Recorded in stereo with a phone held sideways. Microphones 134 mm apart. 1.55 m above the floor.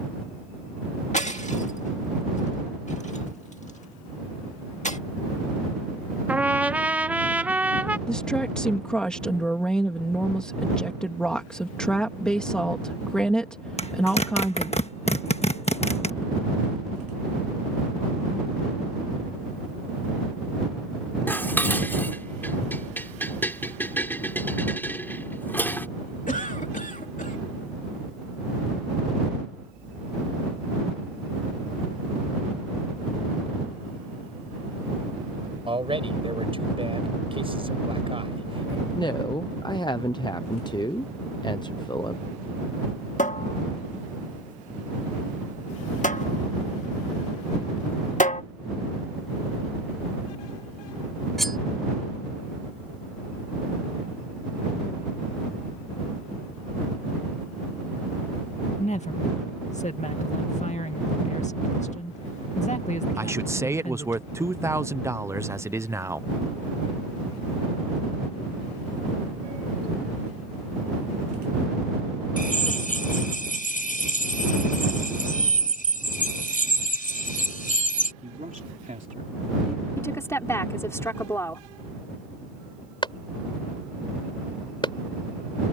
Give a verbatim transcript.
This track seemed crushed under a rain of enormous ejected rocks of trap, basalt, granite, and all kinds of Already there were two bad cases of black eye. No, I haven't happened to, answered Philip. Never, said Magdalene, firing with an air suggestion. Exactly as the I should say it was worth two thousand dollars as it is now. He rushed past her. He took a step back as if struck a blow.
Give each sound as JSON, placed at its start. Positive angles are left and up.
{"t": 1.1, "sound": "breaking glass", "side_deg": 60}
{"t": 6.3, "sound": "a trumpet", "side_deg": -10}
{"t": 8.1, "sound": "a woman speaking", "side_deg": 5}
{"t": 13.8, "sound": "a zipper", "side_deg": 50}
{"t": 21.3, "sound": "dishes clattering", "side_deg": 15}
{"t": 26.3, "sound": "a cough", "side_deg": 70}
{"t": 35.7, "sound": "a man speaking", "side_deg": -40}
{"t": 39.0, "sound": "a woman speaking", "side_deg": 35}
{"t": 43.2, "sound": "a cupboard door", "side_deg": 70}
{"t": 51.4, "sound": "cutlery clinking", "side_deg": 0}
{"t": 58.8, "sound": "a woman speaking", "side_deg": 60}
{"t": 63.2, "sound": "a man speaking", "side_deg": -20}
{"t": 72.4, "sound": "a drill", "side_deg": 85}
{"t": 78.2, "sound": "a man speaking", "side_deg": -75}
{"t": 80.0, "sound": "a woman speaking", "side_deg": 20}
{"t": 83.0, "sound": "a clap", "side_deg": 35}